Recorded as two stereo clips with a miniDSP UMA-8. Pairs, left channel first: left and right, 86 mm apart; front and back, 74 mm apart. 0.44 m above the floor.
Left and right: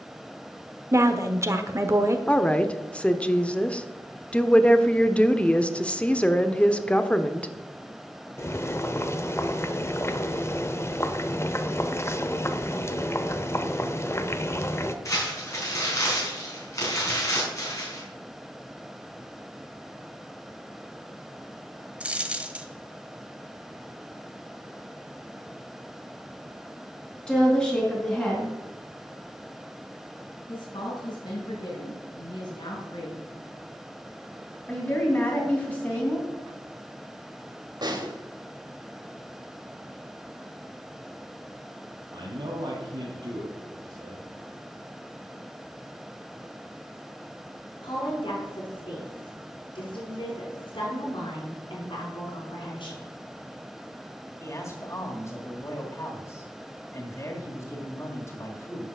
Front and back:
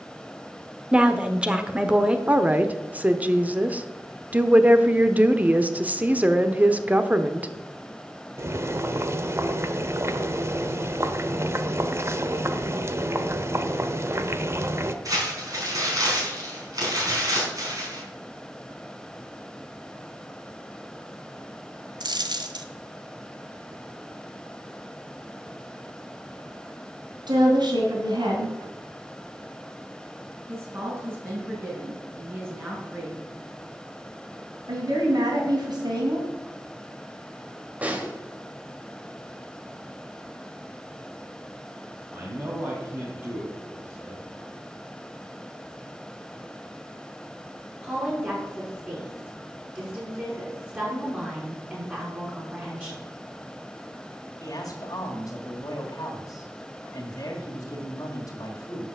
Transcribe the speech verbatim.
"Now then, Jack, my boy." "All right," said Jesus. "Do whatever your duty is to Caesar and his government." Still the shake of the head. His fault has been forgiven, and he is now free. Are you very mad at me for saying it? I know I can't do it. Appalling depths of faith, distances that stun the mind and baffle comprehension. He asked for alms at the royal palace, and there he was given money to buy food.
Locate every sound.
0.9 s a woman speaking: 115° right, 1.0 m
2.3 s a woman speaking: 145° left, 0.8 m
8.4 s boiling: 140° left, 0.8 m
15.1 s crumpling: 140° left, 5 m
22.0 s a dropped coin: 165° right, 1.0 m
27.3 s a woman speaking: 170° left, 3.5 m
30.5 s a woman speaking: 125° left, 5.5 m
34.7 s a woman speaking: 160° left, 4 m
37.8 s a snare drum: 110° right, 1.7 m
42.1 s a man speaking: 110° right, 2.5 m
47.8 s a woman speaking: 110° left, 6 m
54.4 s a man speaking: 40° left, 1.8 m